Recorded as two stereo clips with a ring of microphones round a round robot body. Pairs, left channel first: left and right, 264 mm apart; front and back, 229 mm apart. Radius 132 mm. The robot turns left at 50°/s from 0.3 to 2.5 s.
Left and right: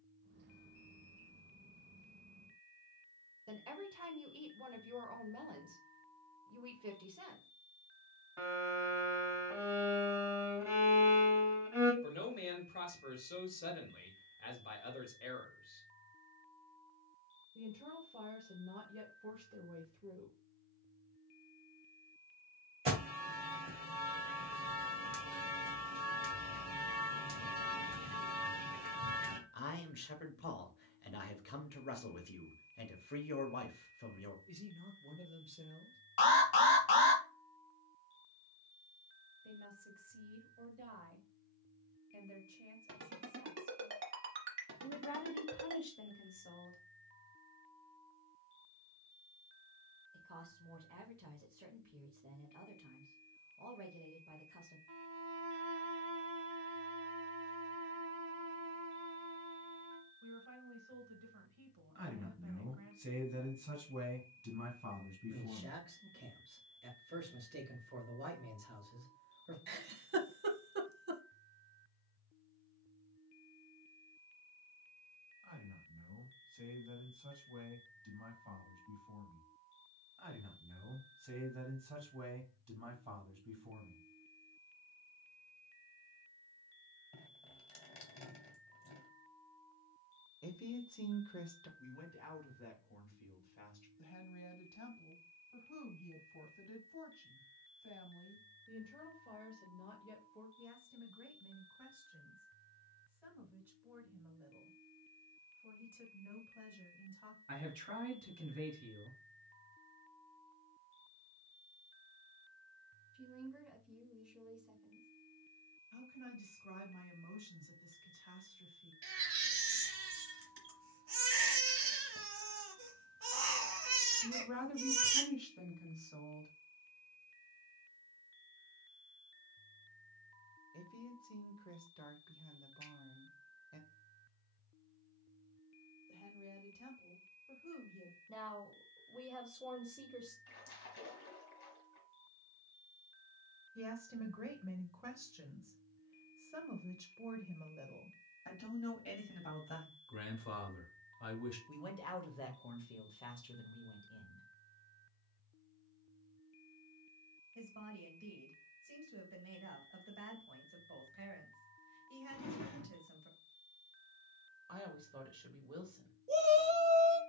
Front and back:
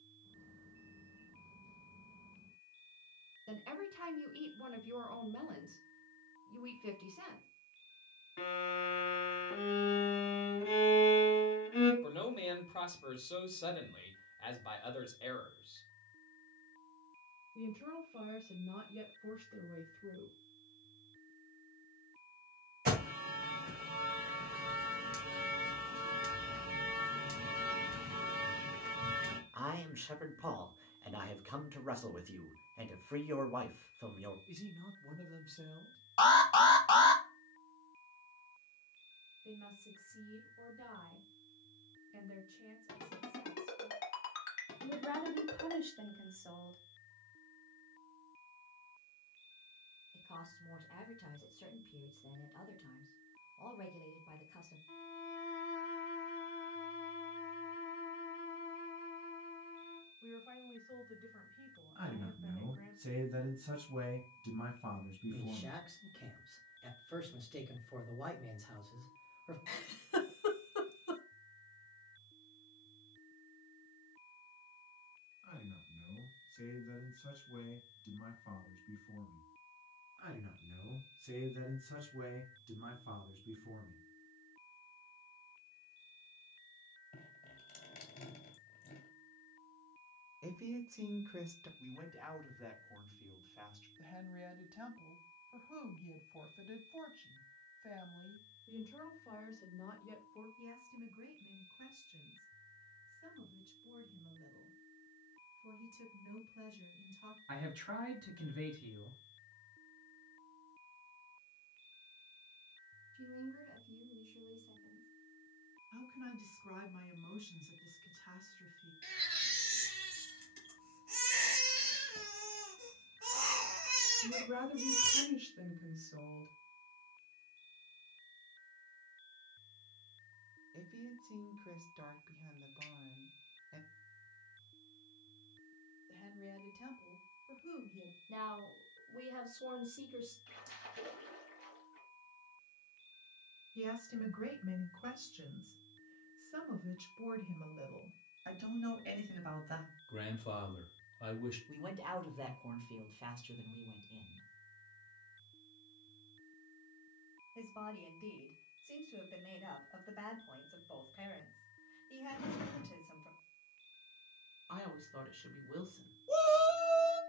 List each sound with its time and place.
3.5 s a woman speaking: 140° right, 1.2 m
8.4 s a violin: 15° right, 1.7 m
12.0 s a man speaking: 55° left, 1.4 m
17.6 s a woman speaking: 135° right, 1.1 m
22.9 s an alarm: 150° right, 1.8 m
29.5 s a man speaking: 105° left, 1.0 m
34.5 s a man speaking: 115° right, 1.1 m
36.2 s an alarm: 65° left, 1.6 m
39.4 s a woman speaking: 140° right, 1.3 m
42.9 s a ringtone: 45° right, 1.2 m
44.8 s a woman speaking: 120° left, 1.2 m
50.1 s a woman speaking: 60° right, 1.2 m
54.9 s a violin: 55° right, 0.6 m
60.2 s a woman speaking: 80° right, 1.5 m
62.0 s a man speaking: 115° right, 1.9 m
65.3 s a man speaking: 90° right, 1.7 m
69.7 s a giggle: 35° right, 0.6 m
75.4 s a man speaking: 20° right, 1.8 m
80.2 s a man speaking: 155° right, 2.5 m
87.1 s dripping: 35° left, 2.0 m
90.4 s a woman speaking: 130° left, 0.8 m
91.8 s a man speaking: 95° left, 1.3 m
94.0 s a woman speaking: 100° left, 1.4 m
98.7 s a woman speaking: 55° left, 1.3 m
100.6 s a woman speaking: 170° right, 2 m
107.5 s a man speaking: 145° right, 2.5 m
113.1 s a woman speaking: 175° right, 2 m
115.9 s a woman speaking: 160° right, 2.5 m
119.0 s a baby crying: 125° right, 1.0 m
124.2 s a woman speaking: 175° left, 2 m
130.7 s a woman speaking: 140° left, 0.9 m
132.8 s a finger snap: 160° right, 1.7 m
136.1 s a woman speaking: 35° left, 1.8 m
138.3 s a woman speaking: 175° right, 0.9 m
140.5 s a splash: 145° left, 1.9 m
143.8 s a woman speaking: 160° right, 1.2 m
148.4 s a man speaking: 145° left, 2.5 m
150.1 s a man speaking: 45° left, 1.8 m
151.7 s a man speaking: 140° left, 1.1 m
157.6 s a woman speaking: 80° right, 1.8 m
162.3 s a drawer: 20° left, 1.0 m
164.7 s a woman speaking: 145° right, 1.3 m
166.3 s a shout: 100° right, 0.9 m